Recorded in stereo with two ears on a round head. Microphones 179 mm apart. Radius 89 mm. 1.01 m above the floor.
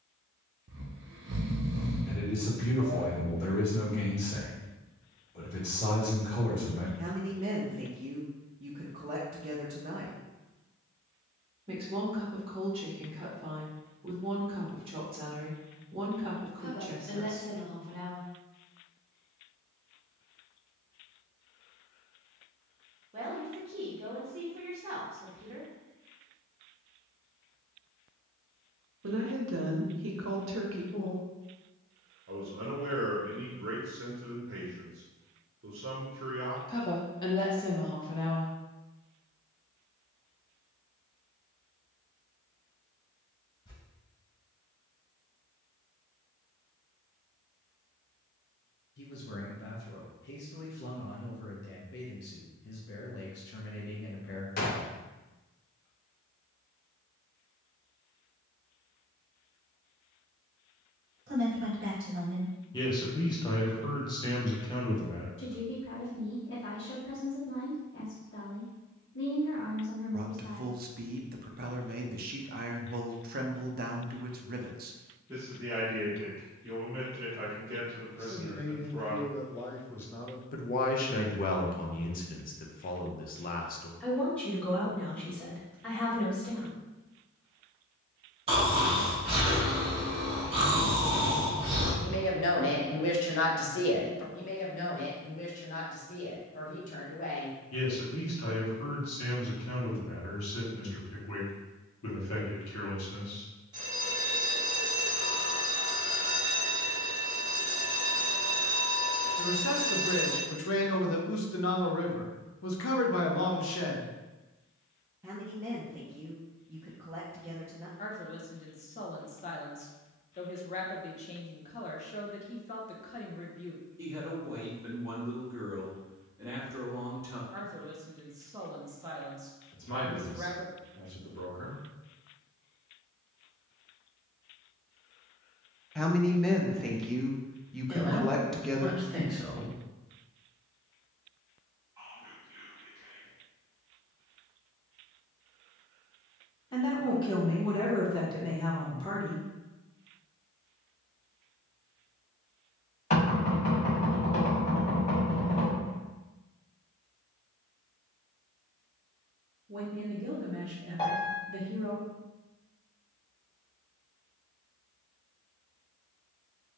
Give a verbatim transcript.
And it is a beautiful animal, there is no gainsaying. But if its size and colors are met How many men think you you could collect together tonight? Mix one cup of cold chicken cut fine with one cup of chopped celery, one cup of cooked Cover and let chestnuts. simmer half an hour. Well, here's the key. Go and see for yourself, Sir Peter. When I had done, he called Turkey Bull. I was unaware of any great sensitive patients, though some curiosity. Cover and let simmer half an hour. He was wearing a bathrobe, hastily flung on over a damp bathing suit, his bare legs terminating in a pair. Clement went back to London. Yes, at least I have heard Sam's account of the matter. Should you be proud of me if I showed presence of mind? Asked Dolly, leaning her arms on her mother's Rocked at full thighs. speed, the propeller made the sheet iron hull tremble down to its rivets. This is the idea, Dick. You'll admit that if I can get to the So you prisoners, made then him throttle. feel that life was not a... But why should I dwell upon the incidents that followed this last or... I want you to go out now, she said. I have no stamp. He may have known it and wished her not to see it. For he may have known it and wished her not to see it, for he turned away. Yes, at least I have heard Sam's account of the matter, said Mister Pickwick, with affected carelessness. The Reseska Bridge, which ran over the Oostenaula River, was covered by a lava shed. How many men think you you could collect together tonight? Arthur listened in sullen silence, though his rapidly changing color showed that he felt the cutting rebuke. He had a wife and one little girl, and after a long time... Arthur listened in sullen silence. It's my business, rapid... answered the broker. How many men think you you could well, collect I together? I'd like to think so. And that won't kill me, whatever effect it may have on the party. When in the Gilgamesh epic, the hero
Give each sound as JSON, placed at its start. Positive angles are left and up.
{"t": 0.7, "sound": "snoring", "side_deg": -55, "distance_m": 0.7}
{"t": 2.0, "sound": "a man speaking", "side_deg": 55, "distance_m": 1.9}
{"t": 7.0, "sound": "a woman speaking", "side_deg": -35, "distance_m": 0.6}
{"t": 11.7, "sound": "a woman speaking", "side_deg": -30, "distance_m": 1.1}
{"t": 16.6, "sound": "a woman speaking", "side_deg": 35, "distance_m": 1.4}
{"t": 23.1, "sound": "a woman speaking", "side_deg": -30, "distance_m": 0.9}
{"t": 29.0, "sound": "a woman speaking", "side_deg": -70, "distance_m": 0.7}
{"t": 30.9, "sound": "a woman speaking", "side_deg": 45, "distance_m": 1.0}
{"t": 32.3, "sound": "a man speaking", "side_deg": -60, "distance_m": 0.7}
{"t": 36.7, "sound": "a woman speaking", "side_deg": 20, "distance_m": 0.9}
{"t": 43.6, "sound": "tearing paper", "side_deg": 30, "distance_m": 2.0}
{"t": 49.0, "sound": "a man speaking", "side_deg": 55, "distance_m": 0.7}
{"t": 54.6, "sound": "a gunshot", "side_deg": 45, "distance_m": 0.6}
{"t": 61.3, "sound": "a woman speaking", "side_deg": -45, "distance_m": 1.1}
{"t": 62.7, "sound": "a man speaking", "side_deg": 20, "distance_m": 0.8}
{"t": 65.4, "sound": "a woman speaking", "side_deg": 60, "distance_m": 1.8}
{"t": 70.1, "sound": "a man speaking", "side_deg": -45, "distance_m": 0.5}
{"t": 75.3, "sound": "a man speaking", "side_deg": -15, "distance_m": 1.2}
{"t": 78.2, "sound": "a man speaking", "side_deg": 10, "distance_m": 0.5}
{"t": 80.5, "sound": "a man speaking", "side_deg": 45, "distance_m": 0.6}
{"t": 84.0, "sound": "a woman speaking", "side_deg": 5, "distance_m": 1.5}
{"t": 88.5, "sound": "snoring", "side_deg": -30, "distance_m": 1.5}
{"t": 92.0, "sound": "a woman speaking", "side_deg": 70, "distance_m": 0.9}
{"t": 94.3, "sound": "a woman speaking", "side_deg": 40, "distance_m": 0.9}
{"t": 97.7, "sound": "a man speaking", "side_deg": 80, "distance_m": 1.5}
{"t": 103.7, "sound": "a bell", "side_deg": -20, "distance_m": 1.0}
{"t": 109.4, "sound": "a man speaking", "side_deg": 75, "distance_m": 0.7}
{"t": 115.2, "sound": "a woman speaking", "side_deg": -15, "distance_m": 0.6}
{"t": 118.0, "sound": "a woman speaking", "side_deg": 35, "distance_m": 0.7}
{"t": 124.0, "sound": "a man speaking", "side_deg": -15, "distance_m": 1.2}
{"t": 127.5, "sound": "a woman speaking", "side_deg": -20, "distance_m": 0.6}
{"t": 129.7, "sound": "a man speaking", "side_deg": 60, "distance_m": 1.6}
{"t": 135.9, "sound": "a woman speaking", "side_deg": 0, "distance_m": 0.6}
{"t": 137.9, "sound": "a man speaking", "side_deg": 0, "distance_m": 1.6}
{"t": 142.0, "sound": "whispering", "side_deg": -15, "distance_m": 1.7}
{"t": 146.7, "sound": "a woman speaking", "side_deg": 25, "distance_m": 1.0}
{"t": 153.1, "sound": "knocking", "side_deg": 35, "distance_m": 1.4}
{"t": 159.7, "sound": "a woman speaking", "side_deg": -40, "distance_m": 0.7}
{"t": 161.0, "sound": "a piano", "side_deg": 20, "distance_m": 1.2}